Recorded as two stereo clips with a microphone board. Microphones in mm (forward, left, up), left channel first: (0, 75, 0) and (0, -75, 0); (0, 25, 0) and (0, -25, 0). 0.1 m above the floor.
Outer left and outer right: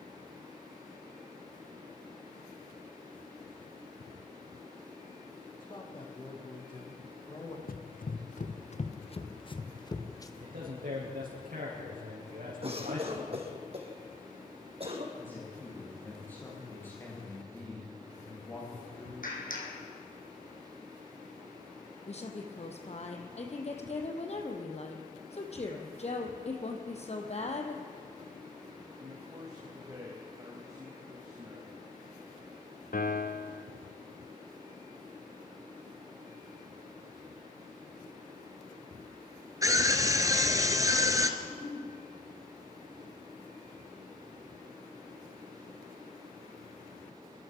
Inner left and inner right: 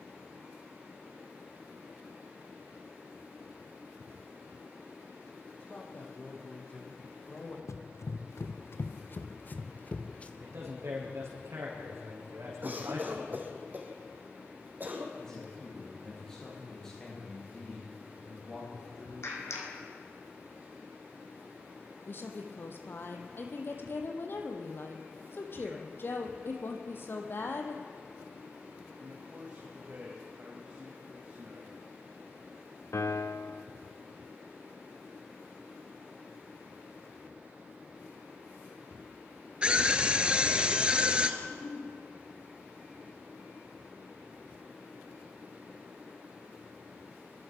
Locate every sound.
5.6 s a man speaking: 35° left (ahead or behind), 5 m
7.7 s running footsteps: 75° left (ahead or behind), 1.6 m; by 10.3 s 25° left (ahead or behind), 2 m
10.4 s a man speaking: 70° right (ahead or behind), 6 m
12.6 s a cough: 40° right (ahead or behind), 5 m
15.2 s a man speaking: 15° left (ahead or behind), 8 m
19.2 s a clap: 65° left (ahead or behind), 4 m
22.1 s a woman speaking: 45° left (ahead or behind), 3.5 m
29.0 s a man speaking: 20° right (ahead or behind), 5 m
32.9 s a piano: 70° left (ahead or behind), 1.7 m
39.6 s a scream: 20° right (ahead or behind), 2 m
41.4 s a giggle: 60° left (ahead or behind), 8.5 m